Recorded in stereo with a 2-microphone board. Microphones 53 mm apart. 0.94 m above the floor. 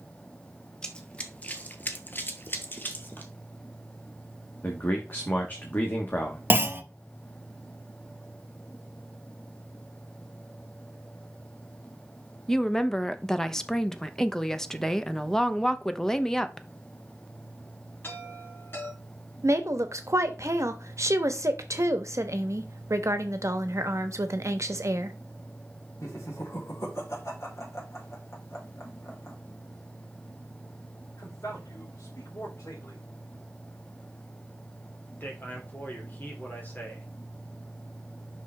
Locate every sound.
0.8 s running footsteps: 15° left (ahead or behind), 1.3 m; by 3.3 s 35° left (ahead or behind), 1.6 m
4.6 s a man speaking: 35° left (ahead or behind), 1.2 m
6.5 s a clunk: 40° right (ahead or behind), 0.7 m
12.5 s a woman speaking: 10° left (ahead or behind), 0.6 m
18.0 s a chime: 45° left (ahead or behind), 4.5 m
19.4 s a woman speaking: 65° right (ahead or behind), 1.0 m
26.0 s laughter: 65° left (ahead or behind), 3.5 m
31.2 s a man speaking: 80° left, 4 m
35.2 s a man speaking: 35° left (ahead or behind), 2.5 m